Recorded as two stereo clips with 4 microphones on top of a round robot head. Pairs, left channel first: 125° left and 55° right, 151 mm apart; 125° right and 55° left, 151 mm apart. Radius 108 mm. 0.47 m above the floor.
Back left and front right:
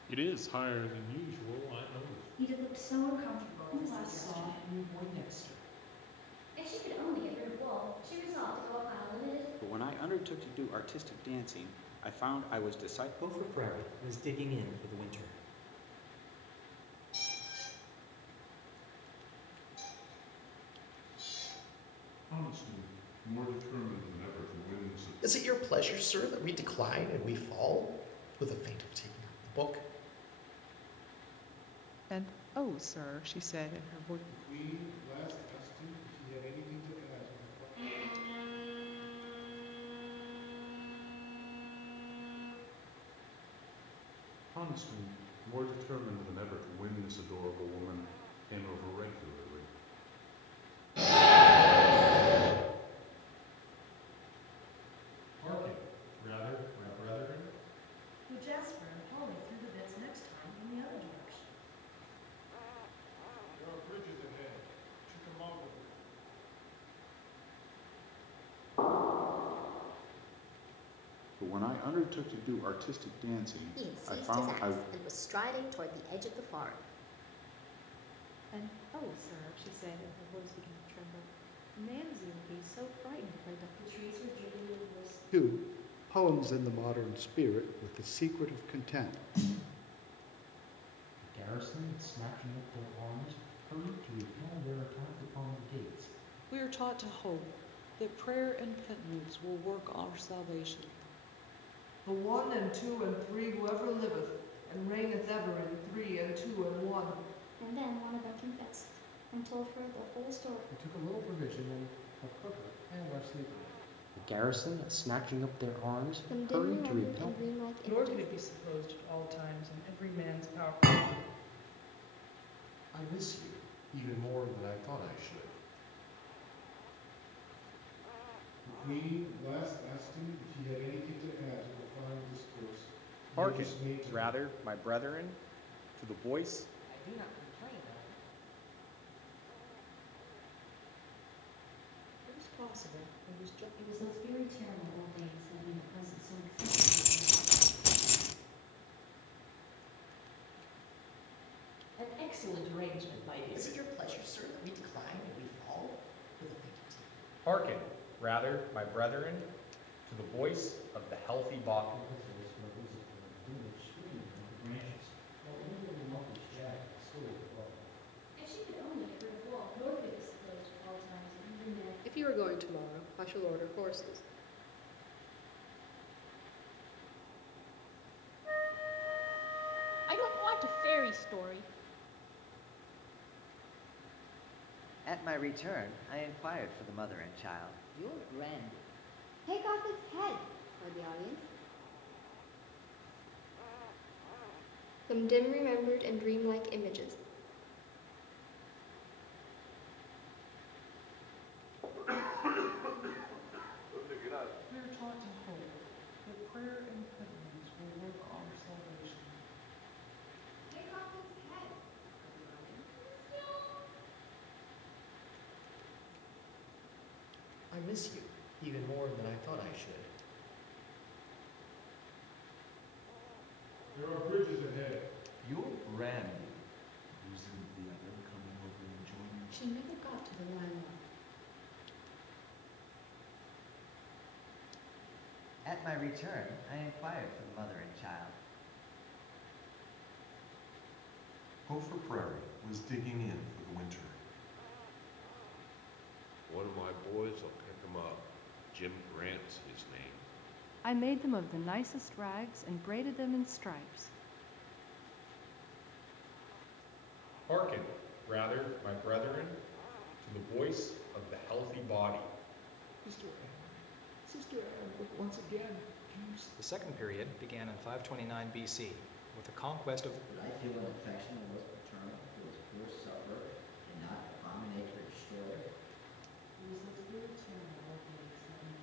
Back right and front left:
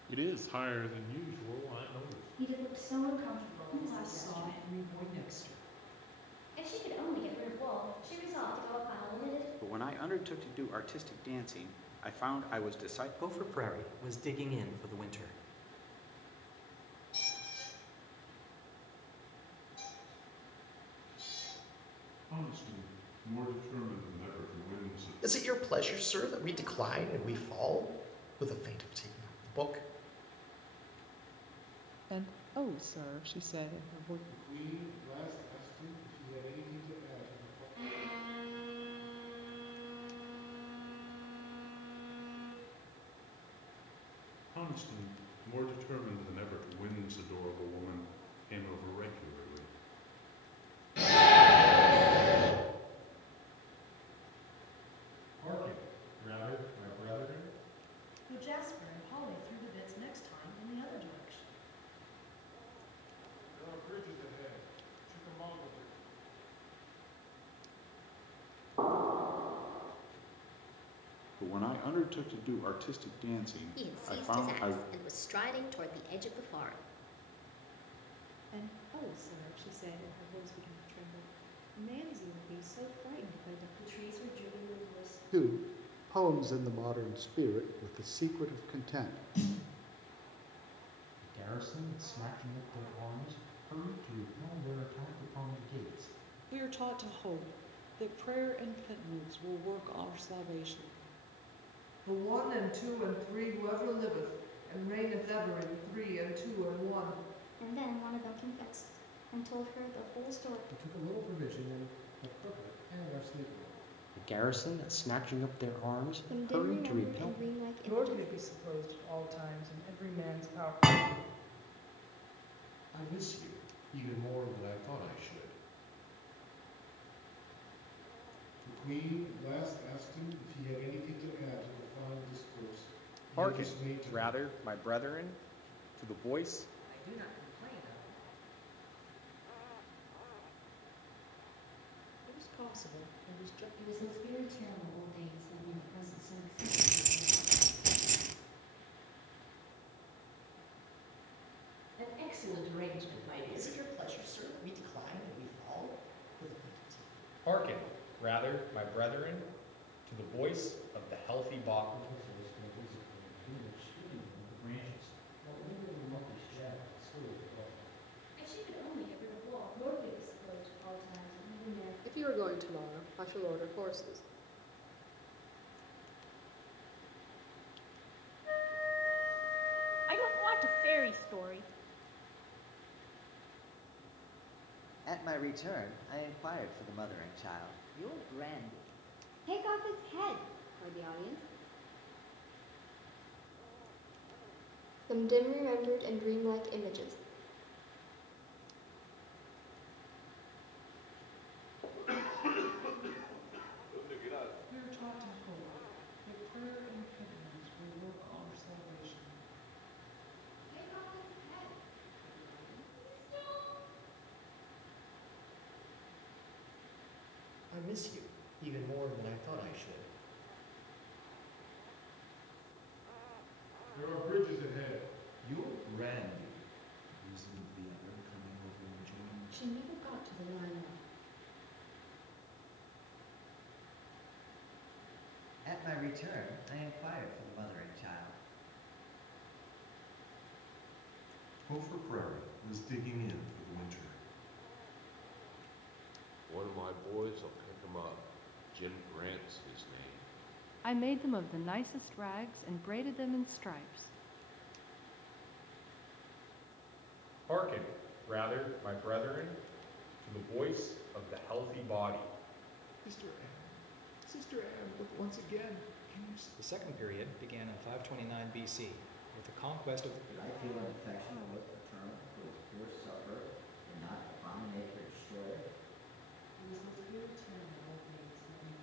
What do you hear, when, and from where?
0.1 s a man speaking: 40° left, 0.9 m; by 2.3 s 170° left, 2.5 m
2.4 s a woman speaking: 115° left, 6 m
3.7 s a woman speaking: 110° right, 5 m
6.6 s a woman speaking: 85° right, 3 m
9.6 s a man speaking: 150° left, 1.5 m
13.2 s a man speaking: 30° right, 2 m
17.1 s a squeak: straight behind, 5.5 m
22.3 s a man speaking: 110° left, 4 m
25.2 s a man speaking: 150° left, 1.8 m
32.1 s a woman speaking: 30° left, 0.8 m
34.3 s a man speaking: 115° left, 5 m
37.8 s a violin: 5° right, 3 m
44.5 s a man speaking: 115° right, 2 m
51.0 s a shout: 120° right, 10 m
55.4 s a man speaking: 105° left, 7 m
58.3 s a woman speaking: 85° right, 3.5 m
63.5 s a man speaking: 165° left, 4 m
68.8 s an explosion: 100° left, 1.8 m
71.4 s a man speaking: 100° right, 1.6 m
73.8 s a woman speaking: 125° right, 1.6 m
78.5 s a woman speaking: 25° left, 1.4 m
83.8 s a woman speaking: 115° right, 5 m
85.3 s a man speaking: 115° left, 1.2 m
89.3 s a snare drum: 165° right, 4 m
91.2 s a man speaking: 5° right, 3.5 m
96.5 s a woman speaking: 85° left, 1.3 m
102.1 s a woman speaking: 80° left, 4.5 m
107.6 s a woman speaking: 95° right, 1.8 m
110.7 s a man speaking: 40° left, 4 m
114.2 s a man speaking: 100° right, 1.4 m
116.3 s a woman speaking: 70° left, 1.0 m
117.9 s a woman speaking: 125° left, 2.5 m
120.8 s a thud: 30° right, 1.9 m
122.9 s a man speaking: 175° right, 3.5 m
128.7 s a man speaking: 105° right, 9 m
133.4 s a man speaking: 95° right, 0.9 m
136.9 s a man speaking: 65° left, 3.5 m
142.3 s a woman speaking: 100° right, 2 m
143.8 s a woman speaking: 155° right, 10 m
146.6 s keys jangling: 80° left, 0.7 m
152.0 s a woman speaking: 65° left, 3.5 m
153.5 s a man speaking: 100° left, 4 m
157.5 s a man speaking: 160° right, 2.5 m
161.9 s a man speaking: 125° right, 7 m
168.4 s a woman speaking: 115° right, 9 m
169.8 s a woman speaking: straight behind, 7 m
172.1 s a woman speaking: 120° left, 1.4 m
178.4 s a flute: 135° right, 3.5 m
180.1 s a woman speaking: 110° left, 0.8 m
185.1 s a man speaking: 165° right, 1.3 m
187.9 s a man speaking: 165° left, 1.5 m
189.5 s a woman speaking: 5° left, 1.3 m
195.1 s a woman speaking: 120° left, 1.9 m
201.8 s a cough: 125° right, 1.6 m
204.7 s a woman speaking: 20° left, 3.5 m
210.7 s a woman speaking: 150° right, 8.5 m
212.9 s crying: 110° right, 9 m
217.7 s a man speaking: 90° left, 2.5 m
223.9 s a man speaking: 100° right, 7.5 m
225.4 s a man speaking: 25° left, 3 m
229.4 s a woman speaking: 95° left, 2.5 m
235.7 s a man speaking: 25° left, 3 m
241.7 s a man speaking: 150° right, 3.5 m
246.5 s a man speaking: 110° left, 1.8 m
250.8 s a woman speaking: 170° left, 0.7 m
257.5 s a man speaking: 130° left, 3 m
263.1 s a man speaking: 100° right, 1.3 m
266.6 s a man speaking: 30° left, 1.6 m
270.3 s a man speaking: 130° left, 7.5 m
276.6 s a woman speaking: 115° right, 7.5 m